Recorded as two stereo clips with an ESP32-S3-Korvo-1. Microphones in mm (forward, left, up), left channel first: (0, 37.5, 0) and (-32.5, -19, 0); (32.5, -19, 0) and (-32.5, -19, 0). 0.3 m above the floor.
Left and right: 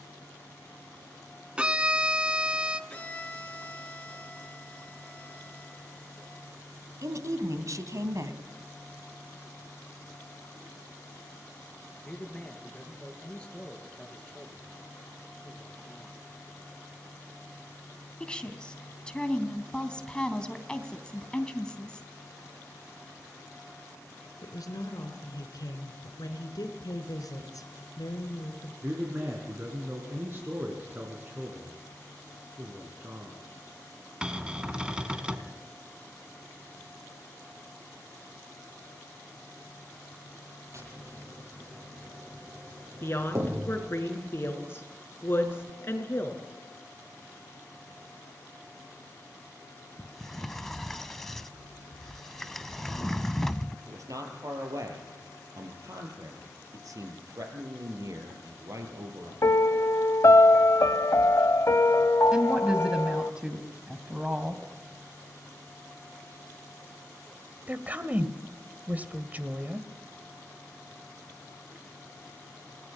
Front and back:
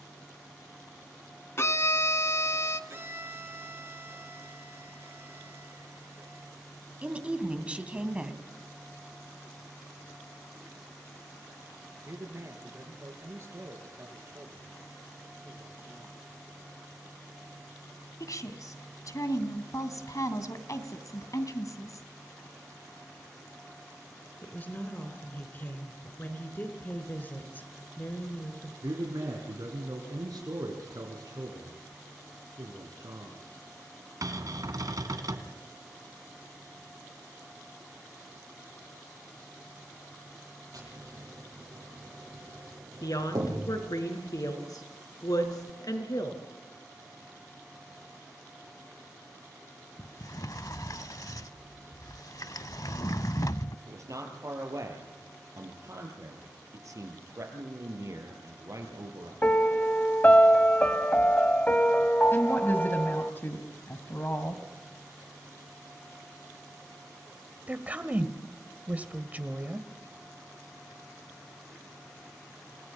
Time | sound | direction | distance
1.6 | a violin | 45° right | 0.8 m
2.9 | a violin | 130° left | 3.5 m
7.0 | a woman speaking | 115° right | 2.5 m
12.1 | a man speaking | 140° left | 4.5 m
18.2 | a woman speaking | 10° right | 2.5 m
24.4 | a woman speaking | 60° left | 4 m
28.8 | a man speaking | 175° right | 4 m
34.2 | a cupboard door | 165° left | 2 m
40.7 | tapping | 155° right | 9 m
43.0 | a woman speaking | 10° left | 5 m
50.0 | a sliding door | 25° right | 0.5 m
53.9 | a man speaking | 145° right | 5.5 m
59.4 | a piano | 60° left | 0.8 m
62.3 | a woman speaking | 50° right | 2 m
67.7 | a woman speaking | 145° right | 1.7 m